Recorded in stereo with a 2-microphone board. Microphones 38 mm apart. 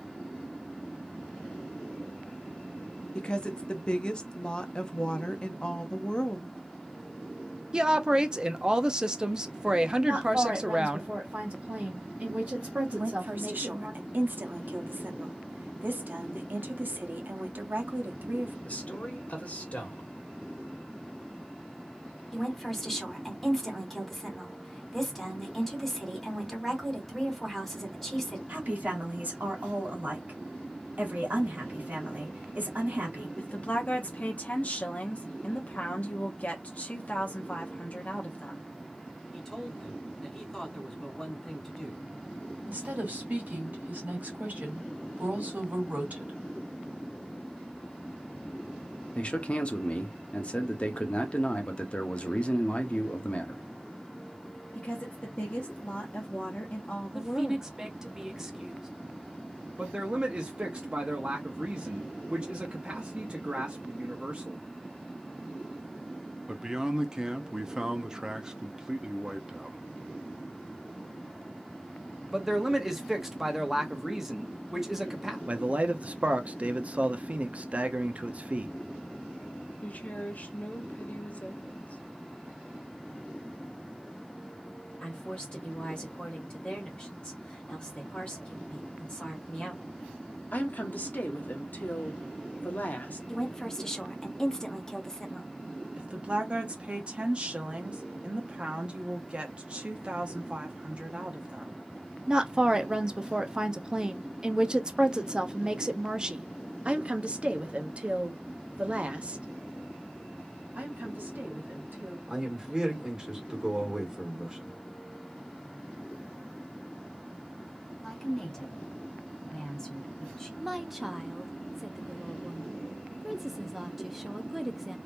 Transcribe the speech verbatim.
Because it's the biggest lot of water in all the world. He operates in all the systems for a hundred Not parsecs around. Before it finds a plane, in which it spreads it itself and makes it more... and instantly killed the sentinel. This done, they entered the city and went directly to three of... The story of a stone. He went first ashore and instantly killed the sentinel. This done, they entered the city and went directly to three or four houses in the chief city. Happy families are all alike. Every unhappy family is unhappy. If the blackguards pay ten shillings in the pound, you will get two thousand five hundred out of them. He told them that he thought there was but one thing to do. Instead of speaking to his next question, Borlsover wrote it. They shook hands with me and said that they could not deny but that there was reason in my view of the matter. Because it's the biggest lot of water in all the, the world. The Phoenix begged to be excused. But their limit is fixed by their lack of reason, which is a capacity to grasp the universal. But beyond the camp, we found the tracks completely wiped out. But their limit is fixed by their lack of reason, which is a capacity. By the light of the sparks, David saw the Phoenix staggering to its feet. He cherished no pity resentments. I'm forced to be wise according to their notions, else they persecute me and sark me out. I am come to stay with them till the last. He went first ashore and instantly killed the sentinel. If the blackguards pay ten shillings in the pound, you will get two thousand five hundred out of them. Not far it runs before it finds a plain, in which it spreads itself and makes it marshy. I am come to stay with them till the last. I am come to stay with them till... I am very anxious to go away from Russia. Like a native, I answered each. My child, said the good old woman, princesses ought to show a good example.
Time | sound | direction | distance
3.1 | a woman speaking | 25° left (ahead or behind) | 0.5 m
7.7 | a woman speaking | 20° right (ahead or behind) | 0.5 m
10.0 | a woman speaking | 40° right (ahead or behind) | 1.2 m
12.9 | a woman speaking | 55° right (ahead or behind) | 1.0 m
18.6 | a man speaking | 45° left (ahead or behind) | 1.3 m
22.3 | a woman speaking | centre (ahead or behind) | 2 m
28.5 | a woman speaking | 50° right (ahead or behind) | 2 m
33.4 | a woman speaking | 40° left (ahead or behind) | 0.8 m
39.3 | a man speaking | centre (ahead or behind) | 2.5 m
42.6 | a woman speaking | 50° right (ahead or behind) | 2 m
49.1 | a man speaking | 30° left (ahead or behind) | 0.8 m
54.8 | a woman speaking | 30° left (ahead or behind) | 1.1 m
57.1 | a woman speaking | 15° right (ahead or behind) | 0.9 m
59.8 | a man speaking | 25° right (ahead or behind) | 0.8 m
66.5 | a man speaking | 15° right (ahead or behind) | 0.6 m
72.3 | a man speaking | 5° right (ahead or behind) | 1.0 m
75.5 | a man speaking | 35° right (ahead or behind) | 0.6 m
79.8 | a woman speaking | 40° left (ahead or behind) | 0.8 m
85.0 | a woman speaking | 25° left (ahead or behind) | 1.4 m
90.5 | a woman speaking | 50° left (ahead or behind) | 1.1 m
93.3 | a woman speaking | 10° left (ahead or behind) | 0.9 m
96.0 | a woman speaking | 30° right (ahead or behind) | 0.7 m
102.3 | a woman speaking | 20° right (ahead or behind) | 0.5 m
106.8 | a woman speaking | 30° right (ahead or behind) | 0.7 m
110.8 | a woman speaking | 60° right (ahead or behind) | 1.5 m
112.3 | a man speaking | 20° right (ahead or behind) | 1.6 m
118.0 | a woman speaking | 10° left (ahead or behind) | 2.5 m
120.6 | a woman speaking | 5° right (ahead or behind) | 0.5 m